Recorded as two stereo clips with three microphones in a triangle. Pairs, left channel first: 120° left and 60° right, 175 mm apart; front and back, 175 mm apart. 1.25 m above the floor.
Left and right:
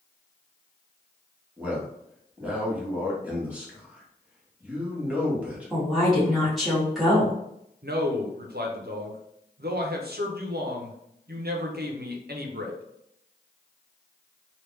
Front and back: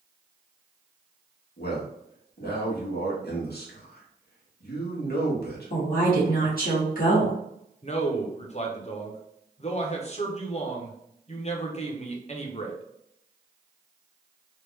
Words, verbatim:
Well, now you are in the sky. You know better. Well, why did not Joe go? "No," replied the dog. "Though I have served you long, you never gave me any bread."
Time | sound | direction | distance
1.6 | a man speaking | 20° left | 1.6 m
5.7 | a woman speaking | 30° left | 1.7 m
7.8 | a man speaking | 45° right | 0.8 m